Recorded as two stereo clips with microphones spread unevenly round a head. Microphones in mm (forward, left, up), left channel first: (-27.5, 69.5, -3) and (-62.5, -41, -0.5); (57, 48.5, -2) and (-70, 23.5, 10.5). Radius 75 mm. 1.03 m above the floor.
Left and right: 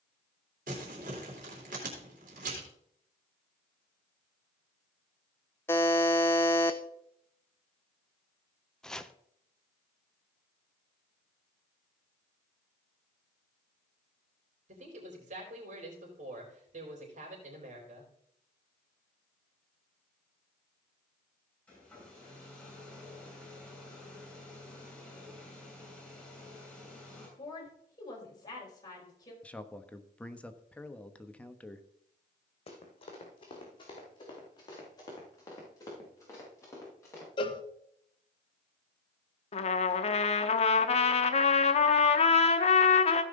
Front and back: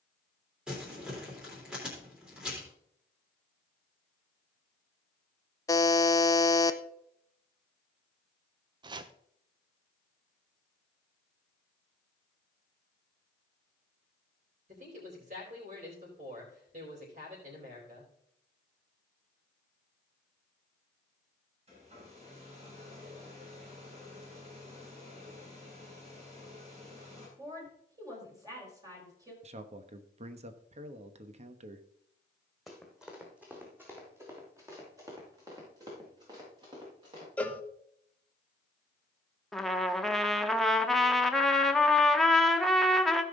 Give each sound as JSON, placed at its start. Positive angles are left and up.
{"t": 0.7, "sound": "crumpling", "azimuth_deg": -85, "distance_m": 3.0}
{"t": 5.7, "sound": "a buzzer", "azimuth_deg": 20, "distance_m": 0.7}
{"t": 8.8, "sound": "chopping", "azimuth_deg": 155, "distance_m": 0.7}
{"t": 14.7, "sound": "a man speaking", "azimuth_deg": -120, "distance_m": 4.0}
{"t": 21.7, "sound": "a hair dryer", "azimuth_deg": 150, "distance_m": 7.0}
{"t": 27.4, "sound": "a woman speaking", "azimuth_deg": 125, "distance_m": 4.5}
{"t": 29.4, "sound": "a man speaking", "azimuth_deg": 150, "distance_m": 1.1}
{"t": 32.7, "sound": "running footsteps", "azimuth_deg": 105, "distance_m": 3.0}
{"t": 37.4, "sound": "a cowbell", "azimuth_deg": 80, "distance_m": 1.0}
{"t": 39.5, "sound": "a trumpet", "azimuth_deg": 100, "distance_m": 1.0}